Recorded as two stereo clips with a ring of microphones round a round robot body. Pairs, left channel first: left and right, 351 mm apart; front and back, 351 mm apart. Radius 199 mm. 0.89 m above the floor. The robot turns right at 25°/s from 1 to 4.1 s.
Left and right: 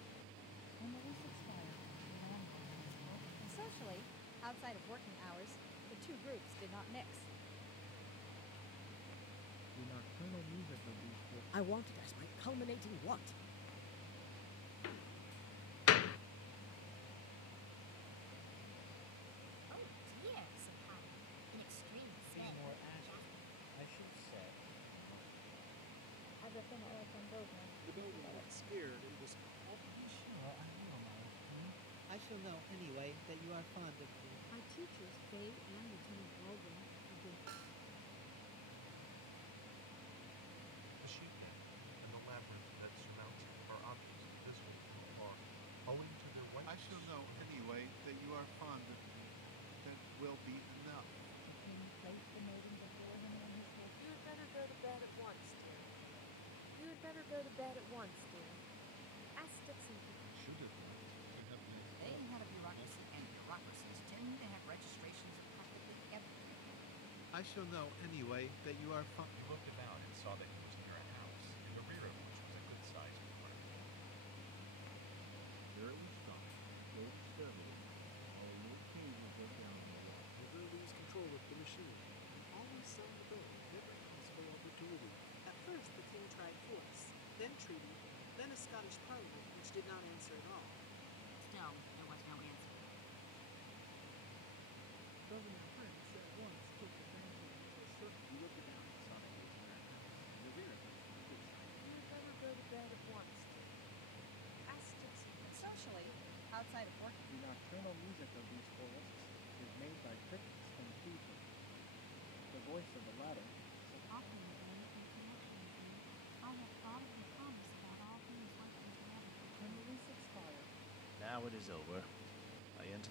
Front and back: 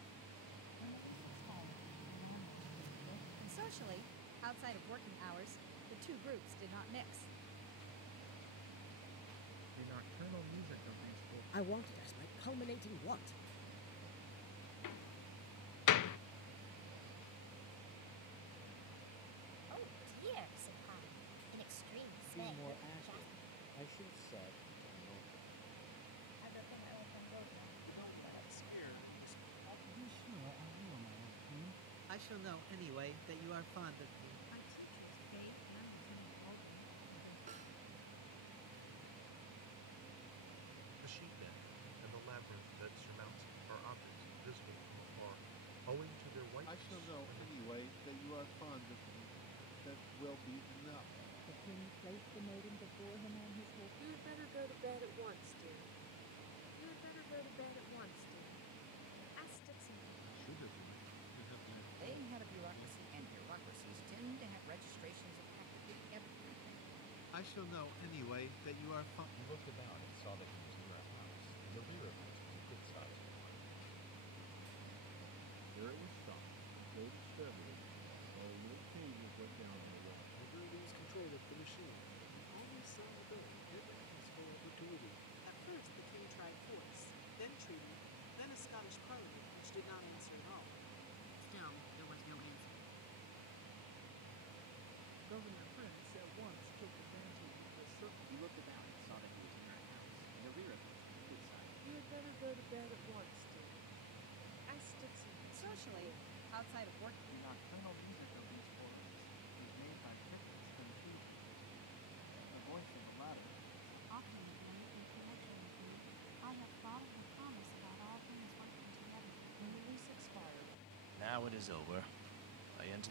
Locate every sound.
0.8 s a woman speaking: 15° left; by 3.3 s 70° left
3.4 s a woman speaking: 165° left; by 7.3 s straight behind
9.8 s a man speaking: 170° left
11.5 s a man speaking: 50° left
14.8 s a door slam: 40° left
19.7 s a woman speaking: 140° right
22.2 s a man speaking: 80° left
26.4 s a woman speaking: 15° left
27.8 s a man speaking: 25° right
29.9 s a man speaking: 100° right
32.1 s a man speaking: 150° right
34.5 s a woman speaking: 10° left
37.5 s a snare drum: 105° right
41.0 s a man speaking: 130° right
46.7 s a man speaking: 75° right
51.5 s a woman speaking: 80° left
54.0 s a woman speaking: 115° left
56.8 s a woman speaking: 10° right
60.2 s a man speaking: 60° right
62.0 s a man speaking: 115° right
67.3 s a man speaking: 45° left
69.4 s a man speaking: 75° right
75.8 s a man speaking: 130° right
80.3 s a man speaking: 50° left
85.5 s a woman speaking: 40° left
91.4 s a woman speaking: 55° left
95.2 s a woman speaking: 140° right
98.3 s a man speaking: 145° left
101.8 s a woman speaking: 115° left
105.4 s a woman speaking: 125° right
107.3 s a man speaking: 25° left
114.1 s a woman speaking: 140° right
119.6 s a woman speaking: 175° right
121.2 s a man speaking: straight behind